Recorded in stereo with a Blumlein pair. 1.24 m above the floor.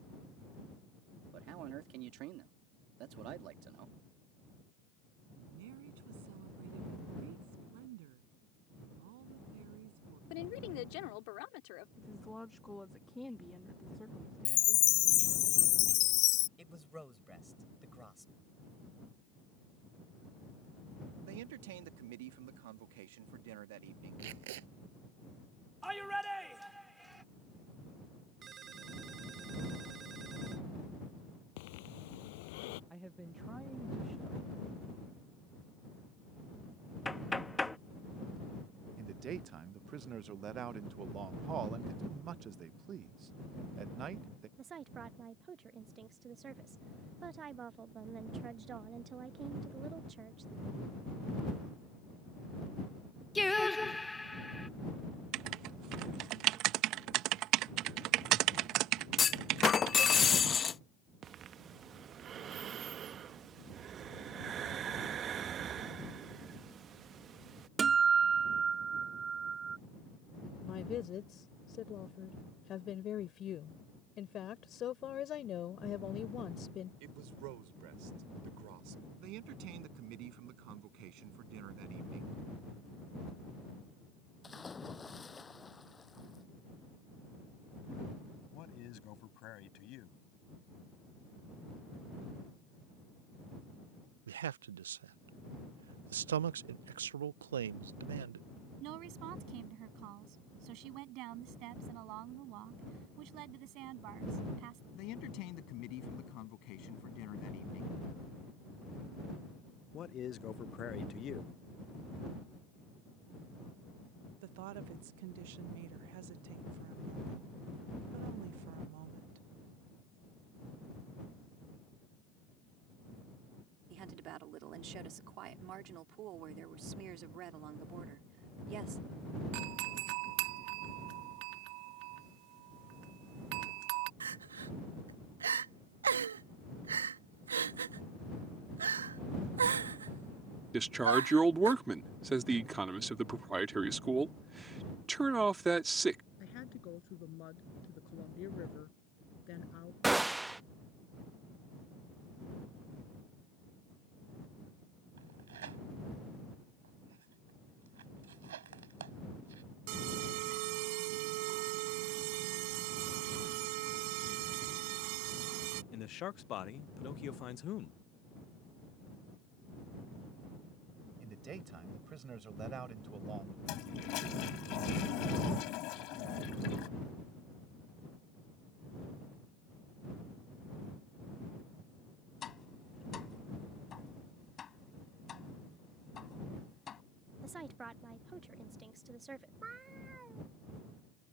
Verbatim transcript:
But how on earth can you train them? That's what I'd like to know. Marriage was celebrated with great splendor. All the fairies were... But in reading the general barometer of... It's as logical as it can be under the circumstances. It was Rosebreast, the grasp. They entertained the committee from the convocation for dinner that evening. Are you ready? I have been trying to show. In the daytime, the prisoners are led out into a long hall and can do much as they please. At night, they... The sight brought my poacher instincts to the surface, but I bottled them and trudged on until I came to the little church. My visits, said Lawford, have been very few. In fact, so far as I know, I have only once been... It was Rosebreast, the grasp. They entertained the committee from the convocation for dinner that evening. What is Gopher Prairie to you? We have to descend. The stomach's inexorable claims demand it. No response came to her calls, so she went down the steps and along the walk, which led to the sandbars, past... They entertained the committee from the convocation for dinner that evening. What is Gopher Prairie to you? The thought of its condition made her hesitate for a minute, but only for a moment. He hunted about a little and showed us a quiet marginal pool where there were smears of red along the border. Yes. Discharge your old workman, says the economist of the proprietary school. Turn off that sick. I had to go through the mud to the Columbia River, then out. In the shark's body, Pinocchio finds whom? Daytime, the prisoners are led out into a long... The sight brought my poacher instincts to the surface.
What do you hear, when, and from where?
1.3 s a man speaking: 40° right
5.3 s a woman speaking: 50° right
10.3 s a woman speaking: 45° left
12.0 s a woman speaking: 5° left
14.4 s a chime: 40° left
16.6 s a man speaking: straight ahead
21.2 s a man speaking: 50° right
24.2 s tape being pulled: 55° right
25.8 s a shout: 5° right
28.4 s a ringtone: 25° right
31.6 s breathing: 50° left
32.9 s a man speaking: 5° right
37.0 s knocking: 5° left
39.0 s a man speaking: 30° right
44.6 s a woman speaking: 25° right
53.4 s singing: 5° left
55.3 s writing: 35° right
59.2 s a clunk: 20° left
61.2 s breathing: 25° right
67.8 s a guitar: 20° right
70.6 s a woman speaking: 30° left
77.0 s a man speaking: 45° right
79.2 s a man speaking: 40° right
84.4 s a splash: 15° left
88.5 s a man speaking: 40° left
94.3 s a man speaking: 65° right
98.8 s a woman speaking: 40° right
104.9 s a man speaking: 40° left
109.9 s a man speaking: 30° left
114.4 s a woman speaking: 50° right
123.9 s a woman speaking: 35° right
129.5 s a doorbell: 45° right
134.2 s crying: 70° right
140.7 s a man speaking: 15° right
146.4 s a woman speaking: 40° left
150.0 s a gunshot: 5° right
155.2 s tearing paper: 60° right
159.9 s an alarm: 45° right
165.9 s a man speaking: 35° left
171.2 s a man speaking: 25° right
173.7 s a toilet flushing: 40° left
182.4 s tapping: 20° left
187.4 s a woman speaking: 15° right
189.6 s a cat meowing: 15° right